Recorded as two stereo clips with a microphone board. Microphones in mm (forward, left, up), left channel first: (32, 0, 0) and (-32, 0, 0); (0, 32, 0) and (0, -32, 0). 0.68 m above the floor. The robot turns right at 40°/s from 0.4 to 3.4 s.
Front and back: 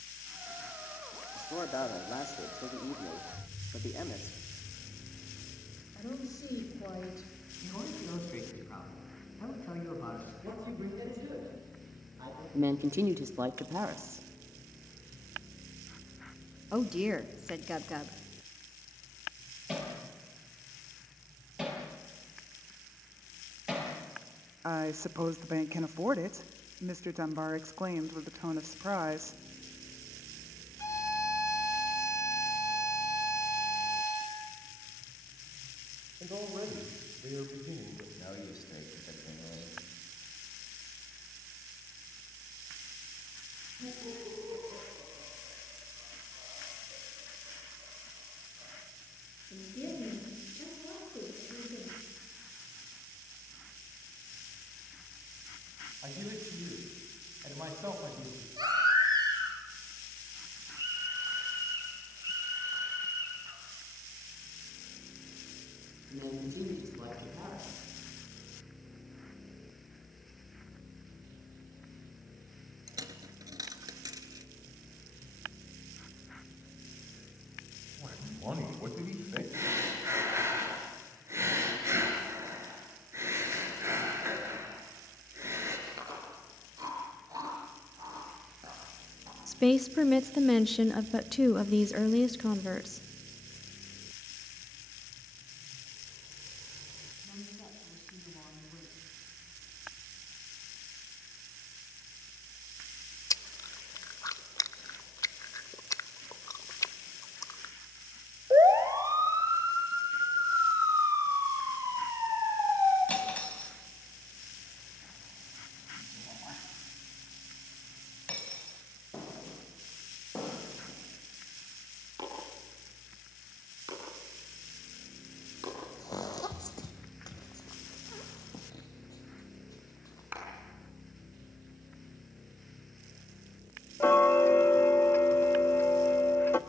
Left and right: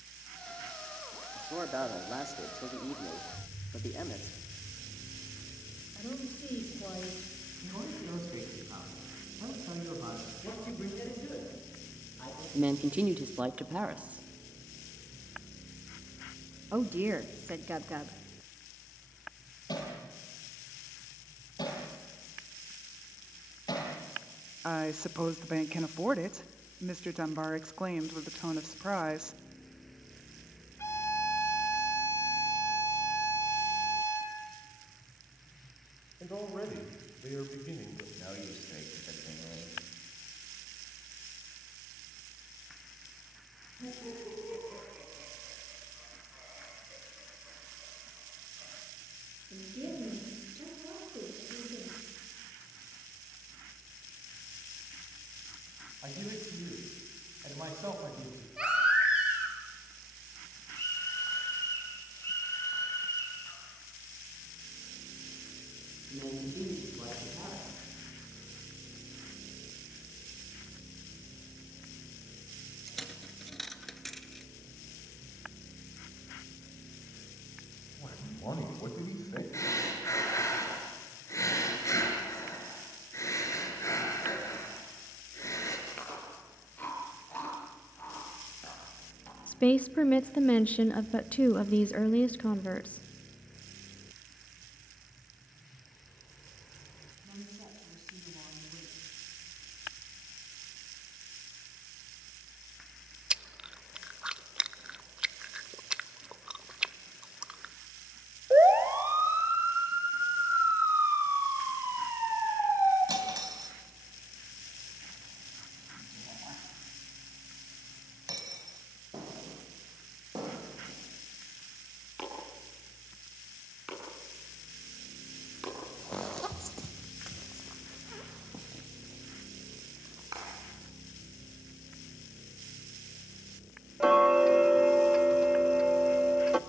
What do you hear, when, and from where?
1.4 s a man speaking: 40° right, 1.6 m; by 4.3 s 45° left, 1.6 m
3.3 s an explosion: 65° left, 5.5 m; by 5.8 s 70° left, 5.5 m
6.0 s a woman speaking: 25° left, 4 m
7.6 s a man speaking: 65° right, 5.5 m
10.4 s a man speaking: 160° left, 8.5 m
12.5 s a woman speaking: 155° right, 0.7 m
16.7 s a woman speaking: 110° right, 0.9 m
19.7 s hammering: 100° left, 8 m
24.6 s a woman speaking: 165° right, 0.6 m
30.8 s a violin: 40° left, 5.5 m
36.2 s a man speaking: 160° left, 3 m
38.2 s a man speaking: 15° left, 4 m
43.8 s laughter: 165° right, 9 m
49.5 s a woman speaking: 60° right, 9.5 m
56.0 s a man speaking: 135° right, 5 m
58.6 s a baby crying: 165° right, 7.5 m
60.7 s a scream: 145° left, 6.5 m
66.1 s a woman speaking: 140° right, 8 m
72.9 s a dropped coin: 175° left, 1.3 m
78.0 s a man speaking: 115° left, 4.5 m
79.5 s breathing: 135° left, 6 m
85.9 s chewing: 155° left, 7.5 m
89.5 s a woman speaking: 85° left, 0.6 m
95.8 s a bird: 40° left, 2.5 m
97.2 s a woman speaking: 65° right, 5 m
103.3 s chewing: 15° right, 0.5 m
108.5 s a siren: 145° right, 2 m; by 113.0 s 140° right, 7 m
113.1 s cutlery clinking: 70° right, 3 m
119.1 s a thud: 75° right, 8.5 m
122.2 s chopping: 170° right, 8.5 m
126.0 s footsteps: 15° left, 1.9 m; by 130.2 s 35° right, 3.5 m
130.3 s a clap: 120° right, 6.5 m
134.0 s ticking: 15° right, 1.0 m